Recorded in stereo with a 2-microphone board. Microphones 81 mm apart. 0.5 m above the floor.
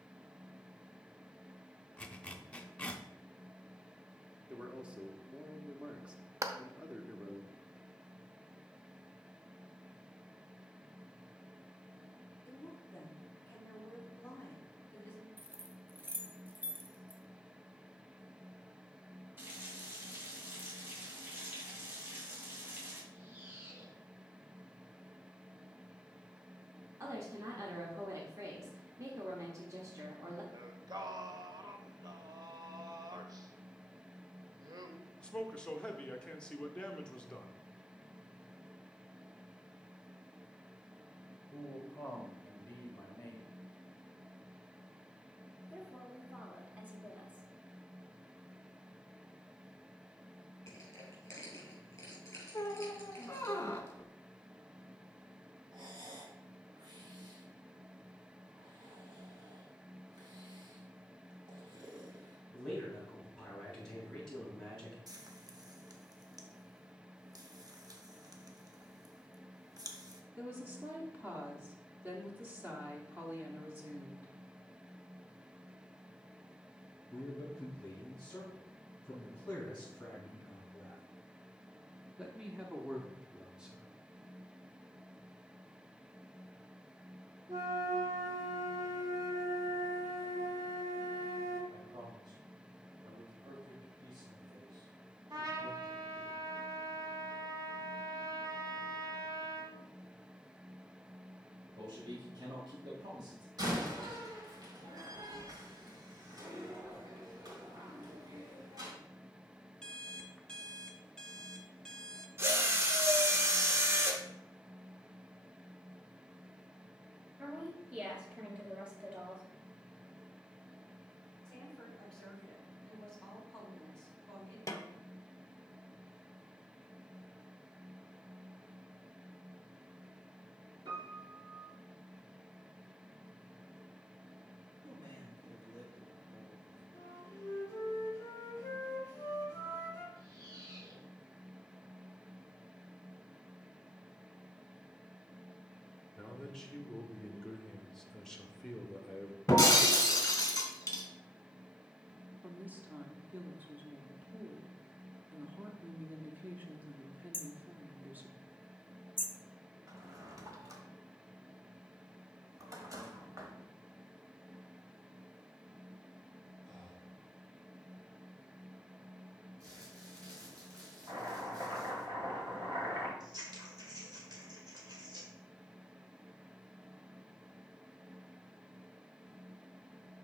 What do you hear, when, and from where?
2.0 s a zipper: 15° left (ahead or behind), 0.6 m
4.5 s a man speaking: 15° right (ahead or behind), 0.8 m
6.4 s a clap: 35° right (ahead or behind), 0.6 m
12.4 s a woman speaking: 25° left (ahead or behind), 1.4 m
15.4 s keys jangling: 25° right (ahead or behind), 0.9 m
19.4 s a running tap: 25° right (ahead or behind), 2 m
23.1 s a squeak: 25° right (ahead or behind), 1.7 m
27.0 s a woman speaking: 40° right (ahead or behind), 1.1 m
30.5 s singing: 55° right (ahead or behind), 0.7 m
35.2 s a man speaking: 15° left (ahead or behind), 0.7 m
41.5 s a man speaking: 20° left (ahead or behind), 1.9 m
45.7 s a woman speaking: 20° right (ahead or behind), 1.6 m
50.7 s crushing: 35° left (ahead or behind), 3 m
52.5 s a squeak: 35° left (ahead or behind), 0.8 m
55.7 s breathing: 65° right (ahead or behind), 2.5 m
62.5 s a man speaking: 10° left (ahead or behind), 3.5 m
65.1 s frying: 50° right (ahead or behind), 0.9 m
70.4 s a woman speaking: 25° right (ahead or behind), 1.3 m
77.1 s a man speaking: 20° left (ahead or behind), 3.5 m
82.2 s a man speaking: 10° right (ahead or behind), 0.8 m
87.5 s a flute: 40° right (ahead or behind), 1.6 m
91.7 s a man speaking: 60° right (ahead or behind), 1.5 m
95.3 s a trumpet: 45° right (ahead or behind), 1.3 m
101.7 s a man speaking: 60° right (ahead or behind), 1.7 m
103.6 s a door slam: 55° right (ahead or behind), 3 m
109.8 s an alarm clock: 10° left (ahead or behind), 0.6 m
112.4 s a drill: 30° right (ahead or behind), 1.1 m
117.4 s a woman speaking: 20° right (ahead or behind), 3 m
121.5 s a woman speaking: 10° left (ahead or behind), 4 m
124.7 s a snare drum: 40° left (ahead or behind), 0.7 m
130.8 s a piano: 65° right (ahead or behind), 4 m
134.8 s a man speaking: 65° right (ahead or behind), 3.5 m
136.9 s a flute: 30° left (ahead or behind), 3 m
140.2 s a squeak: 55° right (ahead or behind), 3 m
146.2 s a man speaking: 5° left (ahead or behind), 1.2 m
149.5 s breaking glass: 40° left (ahead or behind), 1.6 m
152.4 s a woman speaking: 20° right (ahead or behind), 0.7 m
157.3 s hammering: 25° left (ahead or behind), 0.6 m
159.9 s a drawer: 45° right (ahead or behind), 1.1 m
166.6 s breathing: 5° right (ahead or behind), 3 m
169.6 s crumpling: 45° right (ahead or behind), 2.5 m
171.1 s chopping: 60° right (ahead or behind), 2 m
173.2 s scissors: 60° right (ahead or behind), 1.7 m